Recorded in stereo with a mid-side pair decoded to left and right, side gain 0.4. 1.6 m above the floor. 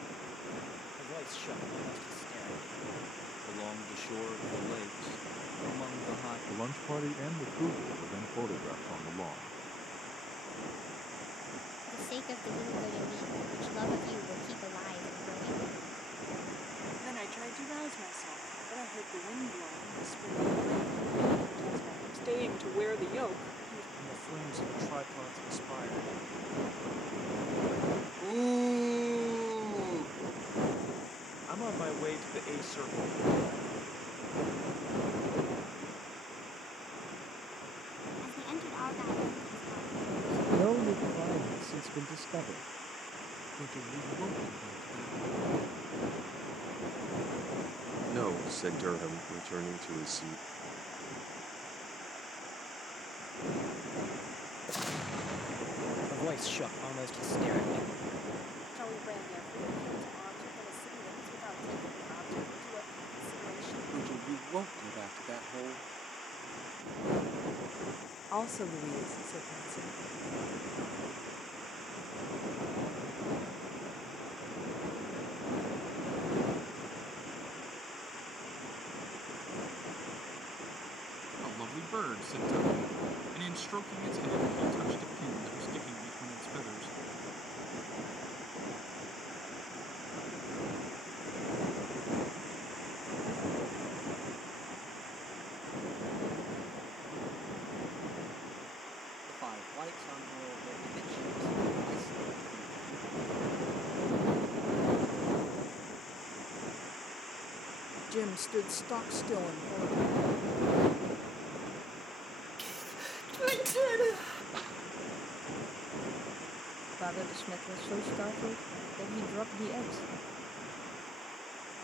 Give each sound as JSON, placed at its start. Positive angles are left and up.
{"t": 1.0, "sound": "a man speaking", "azimuth_deg": 55}
{"t": 3.5, "sound": "a man speaking", "azimuth_deg": 55}
{"t": 6.5, "sound": "a man speaking", "azimuth_deg": 0}
{"t": 11.9, "sound": "a woman speaking", "azimuth_deg": 60}
{"t": 17.0, "sound": "a woman speaking", "azimuth_deg": -15}
{"t": 22.1, "sound": "a woman speaking", "azimuth_deg": -5}
{"t": 24.0, "sound": "a man speaking", "azimuth_deg": -20}
{"t": 28.2, "sound": "a shout", "azimuth_deg": -15}
{"t": 31.5, "sound": "a man speaking", "azimuth_deg": 50}
{"t": 38.2, "sound": "a woman speaking", "azimuth_deg": 45}
{"t": 40.5, "sound": "a man speaking", "azimuth_deg": -70}
{"t": 43.6, "sound": "a woman speaking", "azimuth_deg": -15}
{"t": 48.1, "sound": "a man speaking", "azimuth_deg": -45}
{"t": 54.7, "sound": "an explosion", "azimuth_deg": 10}
{"t": 56.1, "sound": "a man speaking", "azimuth_deg": 40}
{"t": 58.8, "sound": "a woman speaking", "azimuth_deg": 45}
{"t": 63.9, "sound": "a woman speaking", "azimuth_deg": -65}
{"t": 68.3, "sound": "a woman speaking", "azimuth_deg": 45}
{"t": 81.4, "sound": "a man speaking", "azimuth_deg": -35}
{"t": 99.3, "sound": "a man speaking", "azimuth_deg": -50}
{"t": 108.1, "sound": "a woman speaking", "azimuth_deg": 65}
{"t": 112.6, "sound": "a sneeze", "azimuth_deg": -20}
{"t": 114.5, "sound": "footsteps", "azimuth_deg": -45}
{"t": 117.0, "sound": "a woman speaking", "azimuth_deg": -15}